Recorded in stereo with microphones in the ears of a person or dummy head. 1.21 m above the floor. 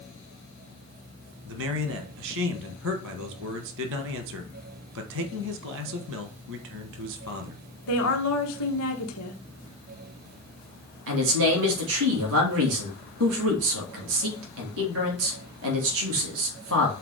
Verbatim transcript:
The marionette, ashamed and hurt by those words, did not answer, but taking his glass of milk, returned to his father. They are largely negative. And its name is the tree of unreason, whose roots are conceit and ignorance, and its juices folly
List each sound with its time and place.
1.4 s a man speaking: 65° right (ahead or behind), 1.3 m
7.9 s a woman speaking: 75° left (ahead or behind), 1.3 m
11.1 s a man speaking: 75° right (ahead or behind), 3 m